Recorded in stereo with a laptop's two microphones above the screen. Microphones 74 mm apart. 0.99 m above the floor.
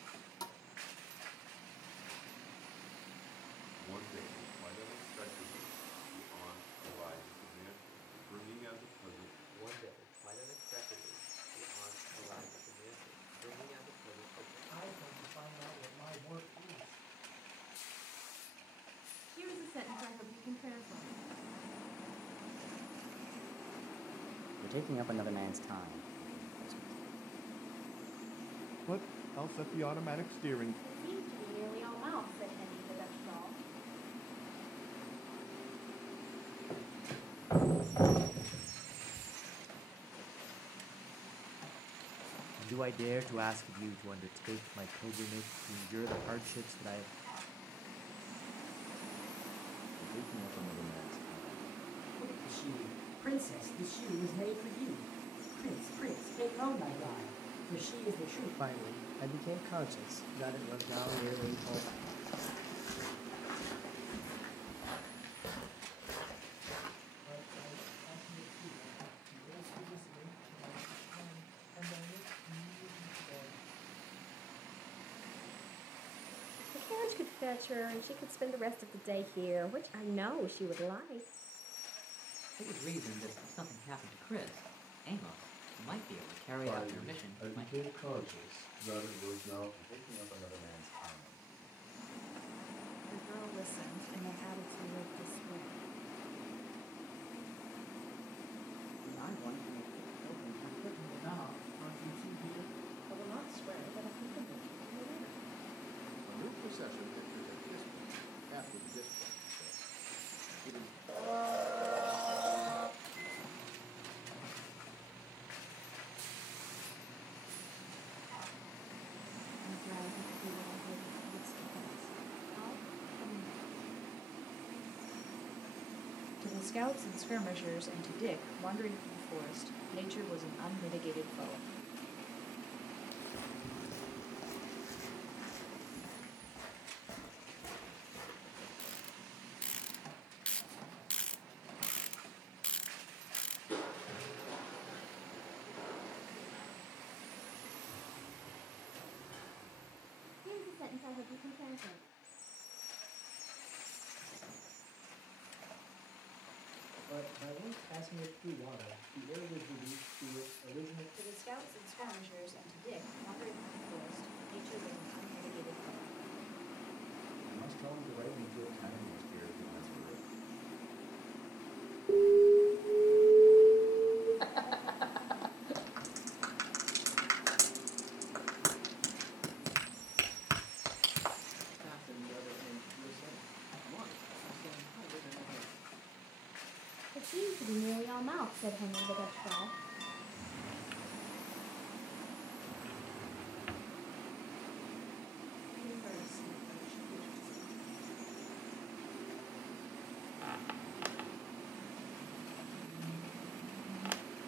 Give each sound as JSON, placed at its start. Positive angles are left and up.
{"t": 0.4, "sound": "a thud", "side_deg": 65, "distance_m": 0.8}
{"t": 3.8, "sound": "a man speaking", "side_deg": -10, "distance_m": 1.7}
{"t": 9.5, "sound": "a man speaking", "side_deg": -5, "distance_m": 3.5}
{"t": 14.7, "sound": "a man speaking", "side_deg": 25, "distance_m": 6.0}
{"t": 19.4, "sound": "a woman speaking", "side_deg": -25, "distance_m": 1.6}
{"t": 24.6, "sound": "a man speaking", "side_deg": -60, "distance_m": 0.6}
{"t": 28.9, "sound": "a man speaking", "side_deg": 20, "distance_m": 0.5}
{"t": 30.8, "sound": "a woman speaking", "side_deg": -20, "distance_m": 2.0}
{"t": 36.7, "sound": "a thud", "side_deg": 50, "distance_m": 1.7}
{"t": 42.6, "sound": "a man speaking", "side_deg": -35, "distance_m": 0.6}
{"t": 46.1, "sound": "a door slam", "side_deg": 65, "distance_m": 4.0}
{"t": 50.0, "sound": "a man speaking", "side_deg": 15, "distance_m": 0.8}
{"t": 52.2, "sound": "a man speaking", "side_deg": 20, "distance_m": 6.5}
{"t": 58.6, "sound": "a man speaking", "side_deg": -50, "distance_m": 0.7}
{"t": 60.8, "sound": "footsteps", "side_deg": 50, "distance_m": 1.4}
{"t": 67.2, "sound": "a man speaking", "side_deg": 25, "distance_m": 4.0}
{"t": 69.8, "sound": "a woman speaking", "side_deg": 20, "distance_m": 5.0}
{"t": 76.7, "sound": "a woman speaking", "side_deg": -30, "distance_m": 0.8}
{"t": 82.6, "sound": "a man speaking", "side_deg": 20, "distance_m": 1.2}
{"t": 86.7, "sound": "a man speaking", "side_deg": 10, "distance_m": 6.0}
{"t": 89.8, "sound": "a man speaking", "side_deg": 40, "distance_m": 5.0}
{"t": 93.1, "sound": "a woman speaking", "side_deg": 25, "distance_m": 0.7}
{"t": 99.0, "sound": "a man speaking", "side_deg": 50, "distance_m": 1.4}
{"t": 100.8, "sound": "a man speaking", "side_deg": 35, "distance_m": 6.5}
{"t": 103.1, "sound": "a woman speaking", "side_deg": -5, "distance_m": 2.0}
{"t": 106.2, "sound": "a man speaking", "side_deg": -65, "distance_m": 1.3}
{"t": 111.1, "sound": "a blender", "side_deg": -15, "distance_m": 2.0}
{"t": 113.0, "sound": "a microwave", "side_deg": 0, "distance_m": 3.5}
{"t": 119.6, "sound": "a woman speaking", "side_deg": -40, "distance_m": 0.9}
{"t": 126.4, "sound": "a woman speaking", "side_deg": -5, "distance_m": 1.8}
{"t": 133.1, "sound": "footsteps", "side_deg": 30, "distance_m": 2.0}
{"t": 138.8, "sound": "a rattle", "side_deg": 15, "distance_m": 0.5}
{"t": 143.7, "sound": "crushing", "side_deg": 20, "distance_m": 5.0}
{"t": 150.4, "sound": "a woman speaking", "side_deg": -65, "distance_m": 1.0}
{"t": 157.1, "sound": "a man speaking", "side_deg": -50, "distance_m": 1.9}
{"t": 161.1, "sound": "a woman speaking", "side_deg": 0, "distance_m": 3.5}
{"t": 167.5, "sound": "a man speaking", "side_deg": -80, "distance_m": 3.0}
{"t": 172.1, "sound": "an alarm", "side_deg": -70, "distance_m": 1.6}
{"t": 174.4, "sound": "laughter", "side_deg": 75, "distance_m": 1.2}
{"t": 175.8, "sound": "a crack", "side_deg": -50, "distance_m": 3.0}
{"t": 181.8, "sound": "a man speaking", "side_deg": -15, "distance_m": 1.2}
{"t": 187.2, "sound": "a woman speaking", "side_deg": -10, "distance_m": 1.1}
{"t": 188.9, "sound": "a chime", "side_deg": -10, "distance_m": 1.5}
{"t": 190.3, "sound": "a drawer", "side_deg": -20, "distance_m": 0.9}
{"t": 195.7, "sound": "a woman speaking", "side_deg": 5, "distance_m": 2.0}
{"t": 200.4, "sound": "a squeak", "side_deg": -25, "distance_m": 0.8}